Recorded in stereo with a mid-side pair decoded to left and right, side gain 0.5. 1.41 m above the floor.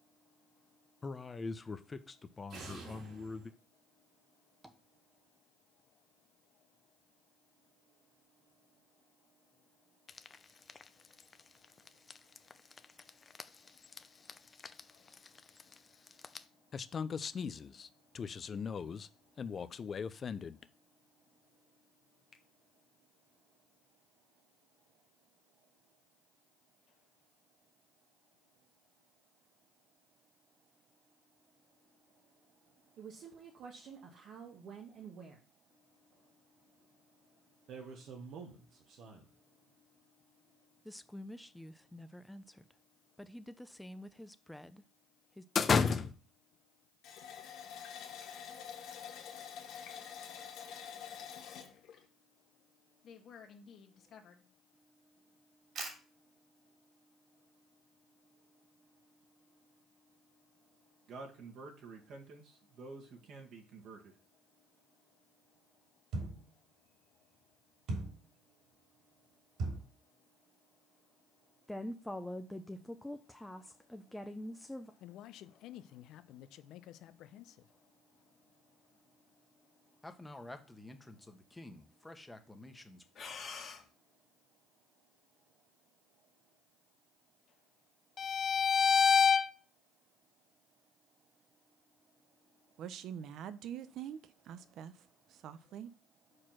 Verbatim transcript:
Her eyes were fixed upon her unworthy. Kashtanka sneezes, twishes her nose, and walks away offended. It was simply a question of how, when, and where. There were some moments of silence. The squeamish youth never answered, but he did the same with his bread, his... They were indeed discovered. God convert to repentance those who can be converted. Then followed the difficult task of getting the survivor. And why should anything happen that should make us apprehensive? Half an hour after the entrance of the king, fresh acclamations. Was she mad, do you think? Asked Beth softly.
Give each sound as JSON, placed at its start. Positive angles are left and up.
{"t": 1.0, "sound": "a man speaking", "azimuth_deg": 25, "distance_m": 0.7}
{"t": 2.5, "sound": "an explosion", "azimuth_deg": -65, "distance_m": 2.5}
{"t": 4.6, "sound": "tapping", "azimuth_deg": -10, "distance_m": 1.0}
{"t": 10.1, "sound": "frying", "azimuth_deg": 30, "distance_m": 0.5}
{"t": 16.7, "sound": "a man speaking", "azimuth_deg": 40, "distance_m": 0.6}
{"t": 22.3, "sound": "a finger snap", "azimuth_deg": 40, "distance_m": 0.9}
{"t": 33.0, "sound": "a woman speaking", "azimuth_deg": -60, "distance_m": 1.3}
{"t": 37.7, "sound": "a man speaking", "azimuth_deg": -70, "distance_m": 1.3}
{"t": 40.9, "sound": "a woman speaking", "azimuth_deg": 0, "distance_m": 0.6}
{"t": 45.5, "sound": "a door slam", "azimuth_deg": 35, "distance_m": 0.8}
{"t": 47.0, "sound": "a running tap", "azimuth_deg": 70, "distance_m": 1.3}
{"t": 53.0, "sound": "a woman speaking", "azimuth_deg": 50, "distance_m": 1.6}
{"t": 55.8, "sound": "a camera shutter", "azimuth_deg": -60, "distance_m": 2.5}
{"t": 61.1, "sound": "a man speaking", "azimuth_deg": -65, "distance_m": 1.9}
{"t": 66.1, "sound": "a thud", "azimuth_deg": -70, "distance_m": 3.0}
{"t": 71.7, "sound": "a woman speaking", "azimuth_deg": 0, "distance_m": 0.7}
{"t": 75.0, "sound": "a man speaking", "azimuth_deg": 70, "distance_m": 0.7}
{"t": 80.0, "sound": "a man speaking", "azimuth_deg": 10, "distance_m": 1.1}
{"t": 83.2, "sound": "breathing", "azimuth_deg": 45, "distance_m": 1.9}
{"t": 88.2, "sound": "a violin", "azimuth_deg": 45, "distance_m": 0.8}
{"t": 92.8, "sound": "a woman speaking", "azimuth_deg": -65, "distance_m": 0.6}